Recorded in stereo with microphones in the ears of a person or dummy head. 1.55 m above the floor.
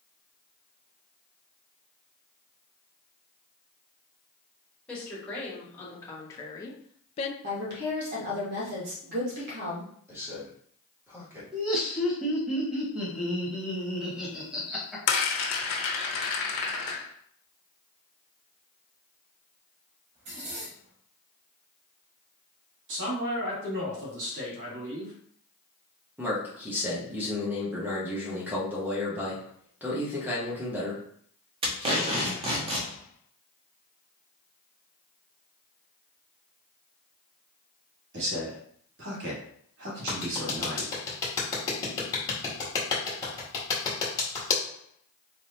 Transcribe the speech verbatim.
mister Graham, on the contrary, bent. By repairs and other methods, goods become. I said, pocket. Somewhere at the north of the state, I believe. Mark, he said, using the name Bernard usually called the lawyer by. Don't you think I'm looking better? I said, Pocket, how could you be so annoying?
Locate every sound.
4.9 s a woman speaking: 5° left (ahead or behind), 1.9 m; by 7.3 s 40° left (ahead or behind), 0.6 m
7.4 s a woman speaking: 60° right (ahead or behind), 1.9 m
10.1 s a man speaking: 15° right (ahead or behind), 2 m
11.5 s laughter: centre (ahead or behind), 1.2 m
15.1 s a rattle: 65° left (ahead or behind), 1.1 m
20.1 s a zipper: 35° right (ahead or behind), 1.5 m
22.9 s a man speaking: 70° right (ahead or behind), 2 m
26.2 s a man speaking: 10° right (ahead or behind), 1.1 m
31.6 s tape being pulled: 25° right (ahead or behind), 1.1 m
38.1 s a man speaking: 65° right (ahead or behind), 2 m
40.1 s a clap: 20° left (ahead or behind), 1.5 m